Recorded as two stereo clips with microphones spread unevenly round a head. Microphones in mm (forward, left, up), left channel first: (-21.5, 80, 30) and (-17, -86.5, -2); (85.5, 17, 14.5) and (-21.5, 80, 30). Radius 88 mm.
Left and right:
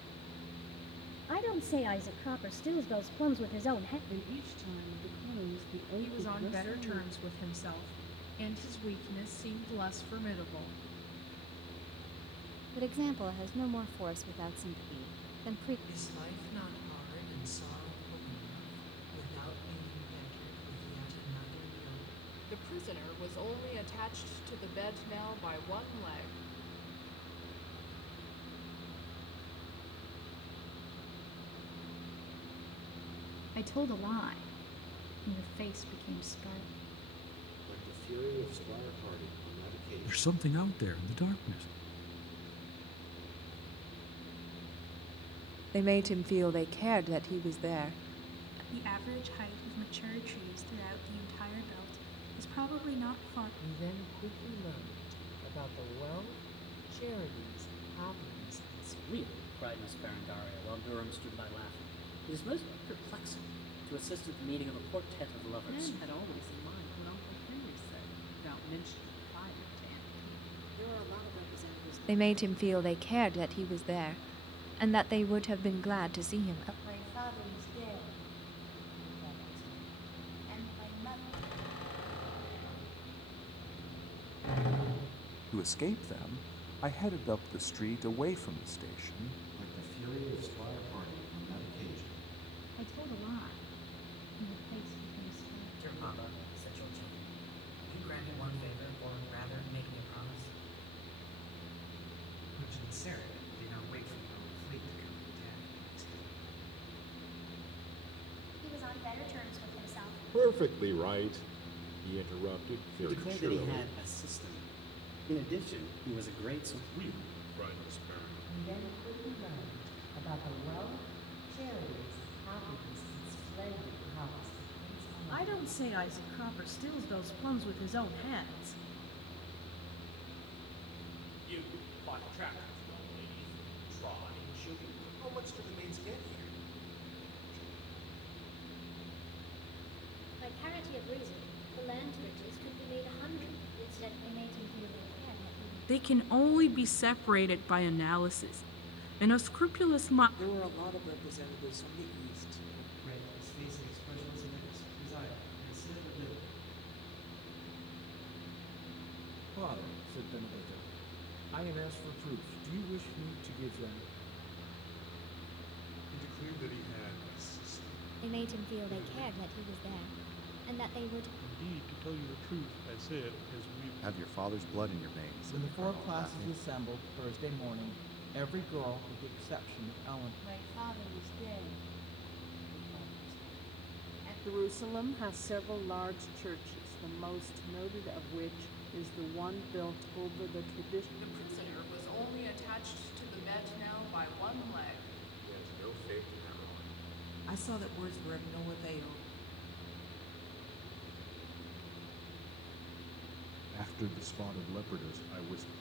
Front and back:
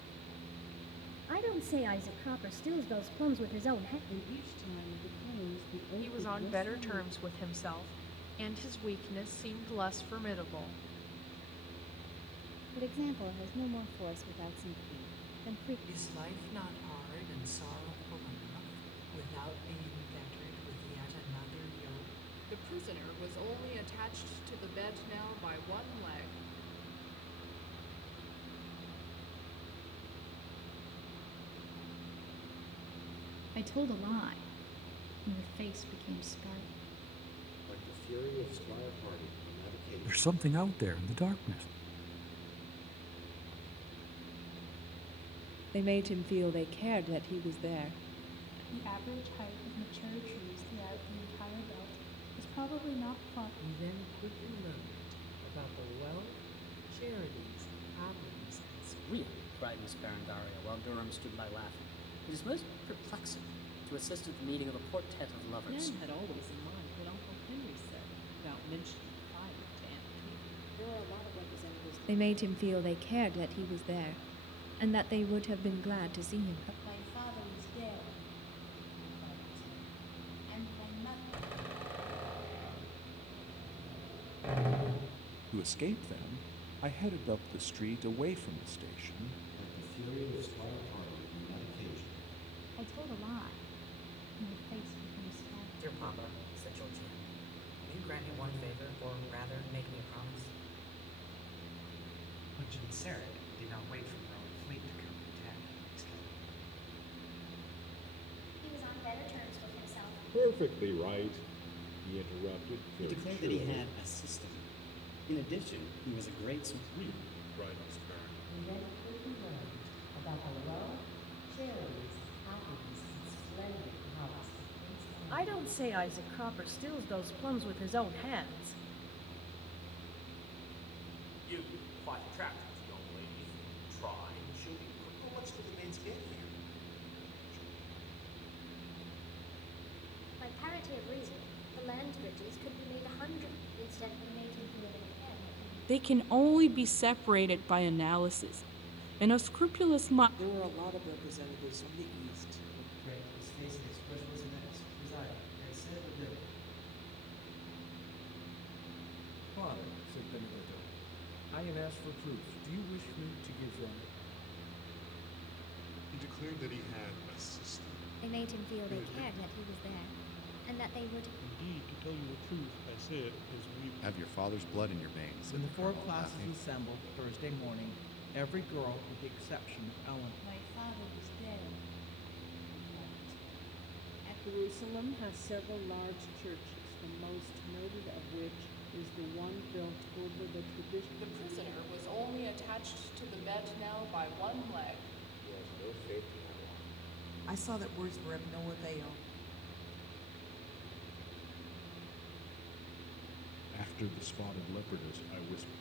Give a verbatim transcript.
I don't say Isaac Copper steals those plums with his own head. And each time the clothes, the he was on better terms with himself, and his weakness seemed less formidable. But example has no more force without sympathy than proof. Is life not hard and sorrowful enough without being entered with yet another yoke? The prisoner was only attached to the bed now by one leg. I told a lie, and her face became scarlet. Like the fury of Star Party on that occasion. There's something out there in the darkness. They made him feel they cared that he was there. The average height of mature trees throughout the entire belt is probably not far. We then quickly learned about the wealth, charities, happenings, and really, cried Miss Berengaria, while Durham stood by laughing. It is most perplexing to assist at the meeting of a quartet of lovers. Men had always in mind what Uncle Henry said about mentioning fire to Aunt Kate. There are a lot of representatives. They made him feel they cared that he was there, and that they would have been glad to see him. My father is dead, and my mother. To escape them, I headed up the street away from the station. Like the fury of Star Party on that occasion. I told a lie, and her face became scarlet. Dear Papa, said Georgina, will you grant me one favor, or rather, make me a promise? Punch and Sarah did not wait for their own fleet to come to attack. He was on better terms with himself. Perfectly right, he interrupted. He declared that he had a system. In addition, he was a great swordsman. Cried Miss Berengaria. And then quickly learned about the love, charities, happiness, and splendid house. I don't say Isaac Cropper steals those plums with his own hands. You find attractive, young lady. Try and show me how much did the gains get you? By parity of reason, the land bridges could be made a hundred instead of being eighteen here and ten. They can only be separated by analysis. And a scrupulous mind. There were a lot of representatives from the East. Right, his face and expression was immense. His eye, and said with little. Father, said Benedetto, I have asked for proof. Do you wish me to give them? He declared that he had a system. They made him feel they cared that he was there, and that they would. Indeed, to tell you the truth, I said, as we have your father's blood in your veins. When the four classes assembled Thursday morning, every girl, with the exception of Ellen. My father is dead. Jerusalem has several large churches, the most noted of which is the one built over the tradition. The prisoner was only attached to the bed now by one leg. He has no faith in Ellen. I saw that words were of no avail. After the spotted leopardess, I whispered.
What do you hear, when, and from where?
1.3 s a woman speaking: 145° left, 0.8 m
4.1 s a woman speaking: 55° right, 1.6 m
6.0 s a woman speaking: 50° left, 1.8 m
12.8 s a woman speaking: 155° right, 0.6 m
15.9 s a woman speaking: 75° left, 5.5 m
22.5 s a woman speaking: 140° left, 1.3 m
33.5 s a woman speaking: 130° left, 1.1 m
37.7 s a man speaking: 30° right, 5 m
40.0 s a man speaking: 75° left, 0.6 m
45.7 s a woman speaking: 155° right, 0.6 m
48.7 s a woman speaking: 95° right, 2.5 m
53.6 s a woman speaking: 140° left, 1.3 m
59.0 s a man speaking: 25° left, 2.5 m
65.7 s a woman speaking: 110° left, 1.6 m
70.8 s a woman speaking: 70° right, 3.5 m
72.1 s a woman speaking: 170° right, 0.6 m
76.8 s a man speaking: 15° left, 7 m
81.3 s a door slam: 75° left, 5 m
85.5 s a man speaking: 170° left, 0.7 m
89.6 s a man speaking: 5° left, 8.5 m
92.8 s a woman speaking: 75° left, 2.0 m
95.8 s a man speaking: 80° left, 6 m
102.6 s a man speaking: 55° left, 7.5 m
108.6 s a woman speaking: 5° left, 10 m
110.3 s a man speaking: 155° right, 0.9 m
113.0 s a man speaking: 10° right, 3 m
116.9 s a man speaking: 50° right, 4 m
118.5 s a woman speaking: 10° left, 7.5 m
125.3 s a woman speaking: 70° left, 2.5 m
131.5 s a man speaking: 40° left, 5.5 m
135.2 s a man speaking: 10° right, 7 m
140.4 s a woman speaking: 35° left, 4.5 m
144.2 s a woman speaking: 25° right, 6.5 m
145.9 s a woman speaking: 105° left, 0.6 m
150.4 s a woman speaking: 115° left, 1.9 m
153.0 s a man speaking: 25° left, 10 m
159.6 s a man speaking: 35° right, 2.5 m
166.1 s a man speaking: 60° left, 3.5 m
168.2 s a woman speaking: 30° right, 1.1 m
171.4 s a man speaking: 5° right, 1.3 m
174.0 s a man speaking: 10° right, 0.6 m
175.5 s a woman speaking: 20° right, 1.2 m
180.4 s a man speaking: 5° right, 3 m
184.4 s a woman speaking: 160° right, 0.7 m
191.2 s a woman speaking: 110° left, 3.5 m
195.4 s a man speaking: 70° right, 4.5 m
197.5 s a woman speaking: 85° left, 2.5 m
203.7 s a man speaking: 15° right, 1.2 m